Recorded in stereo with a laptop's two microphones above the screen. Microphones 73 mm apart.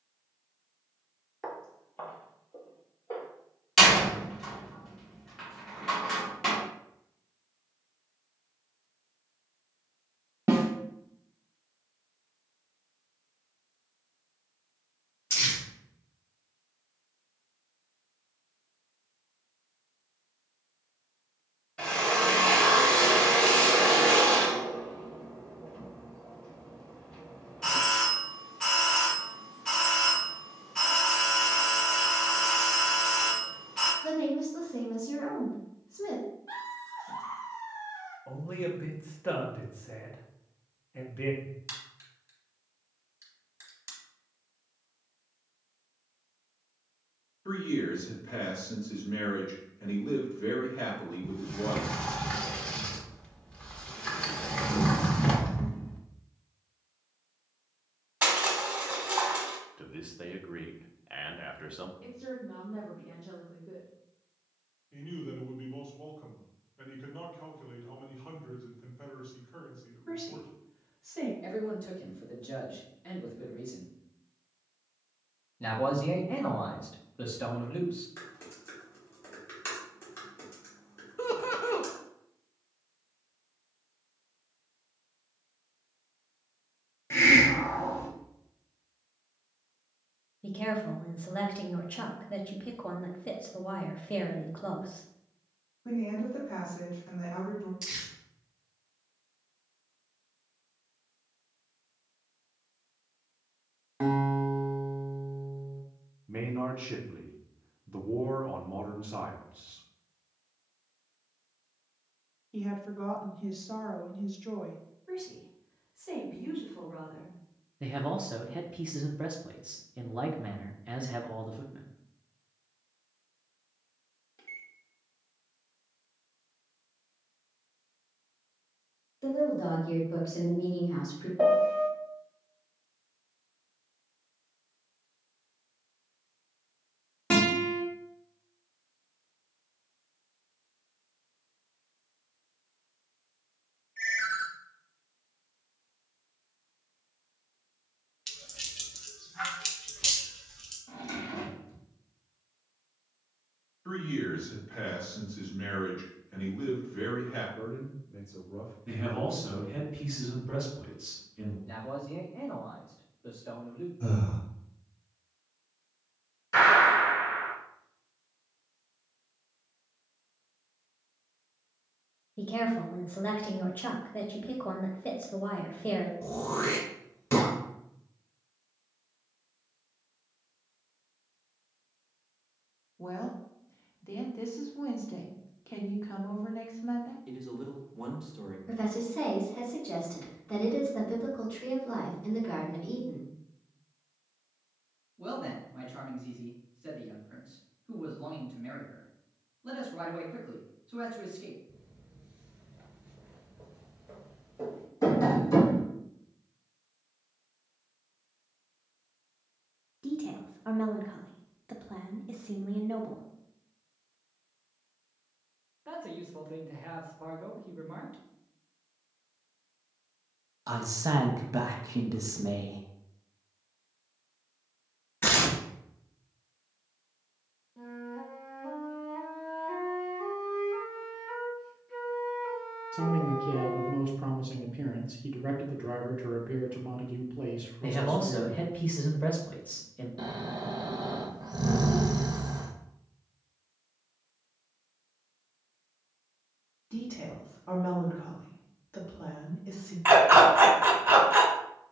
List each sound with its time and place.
1.4 s footsteps: centre (ahead or behind), 1.0 m; by 3.3 s 55° left (ahead or behind), 2.5 m
3.8 s a door slam: 5° left (ahead or behind), 1.1 m
10.5 s a snare drum: 40° right (ahead or behind), 0.8 m
15.3 s crumpling: 40° left (ahead or behind), 1.9 m
21.8 s a drill: 15° left (ahead or behind), 1.2 m
27.6 s a doorbell: 10° left (ahead or behind), 1.0 m
34.0 s a woman speaking: 55° left (ahead or behind), 1.4 m
36.5 s laughter: 60° left (ahead or behind), 2 m
38.3 s a man speaking: 30° left (ahead or behind), 0.8 m
41.7 s a crack: 40° right (ahead or behind), 0.9 m
47.5 s a man speaking: 80° left, 1.7 m
51.2 s a sliding door: 15° left (ahead or behind), 0.9 m
58.2 s crushing: 20° right (ahead or behind), 1.2 m
59.8 s a man speaking: 15° right (ahead or behind), 0.5 m
62.0 s a woman speaking: 5° right (ahead or behind), 0.8 m
64.9 s a man speaking: 15° left (ahead or behind), 1.4 m
70.1 s a woman speaking: centre (ahead or behind), 1.9 m
71.4 s a man speaking: 20° left (ahead or behind), 1.3 m
75.6 s a man speaking: 25° left (ahead or behind), 0.9 m
78.2 s typing on a keyboard: 35° left (ahead or behind), 1.1 m
81.2 s laughter: 35° left (ahead or behind), 0.5 m
87.1 s a hiss: 35° left (ahead or behind), 0.6 m
90.4 s a woman speaking: 20° left (ahead or behind), 0.9 m
95.8 s a woman speaking: 70° left (ahead or behind), 1.7 m
97.8 s crumpling: 10° right (ahead or behind), 1.8 m
104.0 s a guitar: 20° right (ahead or behind), 0.7 m
106.3 s a man speaking: 25° right (ahead or behind), 0.5 m
112.5 s a woman speaking: centre (ahead or behind), 0.9 m
115.1 s a woman speaking: 10° right (ahead or behind), 1.4 m
117.8 s a man speaking: 20° right (ahead or behind), 0.5 m
124.4 s a microwave: 50° left (ahead or behind), 0.9 m
129.2 s a woman speaking: 60° left (ahead or behind), 1.8 m
131.4 s a piano: 15° right (ahead or behind), 0.6 m
137.3 s a guitar: 20° left (ahead or behind), 1.0 m
144.0 s a ringtone: 25° left (ahead or behind), 0.7 m
148.3 s a rattle: 5° left (ahead or behind), 0.7 m
150.9 s a drawer: 65° left (ahead or behind), 2 m
153.8 s a man speaking: 25° left (ahead or behind), 1.3 m
157.6 s a man speaking: 40° left (ahead or behind), 1.9 m
158.8 s a man speaking: 10° right (ahead or behind), 2.5 m
161.7 s a man speaking: 35° left (ahead or behind), 2 m
164.0 s breathing: 30° left (ahead or behind), 1.9 m
166.5 s a gunshot: 55° left (ahead or behind), 2 m
172.4 s a woman speaking: 25° left (ahead or behind), 1.2 m
176.2 s throat clearing: 40° left (ahead or behind), 1.4 m
183.0 s a woman speaking: 35° left (ahead or behind), 1.0 m
187.3 s a man speaking: 10° right (ahead or behind), 1.0 m
188.7 s a woman speaking: 20° left (ahead or behind), 2.5 m
195.2 s a man speaking: 15° right (ahead or behind), 1.8 m
201.7 s footsteps: 20° right (ahead or behind), 1.1 m; by 204.9 s 10° right (ahead or behind), 1.4 m
205.0 s tapping: 55° left (ahead or behind), 2 m
210.0 s a woman speaking: 20° right (ahead or behind), 0.6 m
215.8 s a man speaking: 25° right (ahead or behind), 0.8 m
220.7 s a man speaking: 50° right (ahead or behind), 0.8 m
225.2 s tearing paper: 30° left (ahead or behind), 0.7 m
227.8 s a flute: 10° left (ahead or behind), 0.7 m
232.9 s a man speaking: 20° right (ahead or behind), 0.6 m
237.8 s a man speaking: 20° left (ahead or behind), 1.1 m
240.2 s snoring: 75° right (ahead or behind), 0.5 m
246.9 s a woman speaking: 30° left (ahead or behind), 1.4 m
250.1 s a dog barking: 30° right (ahead or behind), 0.9 m